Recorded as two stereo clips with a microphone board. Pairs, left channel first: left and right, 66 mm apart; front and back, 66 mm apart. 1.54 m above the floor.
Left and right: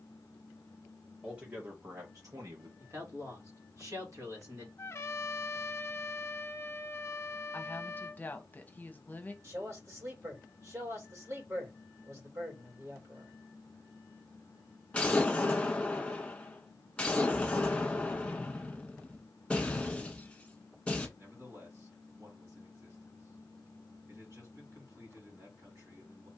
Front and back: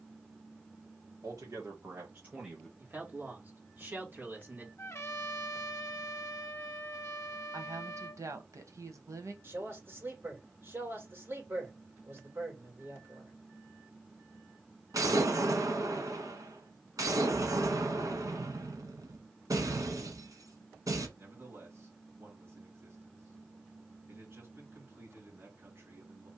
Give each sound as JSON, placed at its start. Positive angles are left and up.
{"t": 1.2, "sound": "a man speaking", "azimuth_deg": -160, "distance_m": 2.0}
{"t": 2.8, "sound": "a man speaking", "azimuth_deg": -125, "distance_m": 2.5}
{"t": 4.8, "sound": "a trumpet", "azimuth_deg": 40, "distance_m": 0.6}
{"t": 7.5, "sound": "a woman speaking", "azimuth_deg": 150, "distance_m": 1.0}
{"t": 9.4, "sound": "a man speaking", "azimuth_deg": -130, "distance_m": 2.5}
{"t": 14.9, "sound": "an explosion", "azimuth_deg": 165, "distance_m": 1.4}
{"t": 21.2, "sound": "a man speaking", "azimuth_deg": -130, "distance_m": 3.0}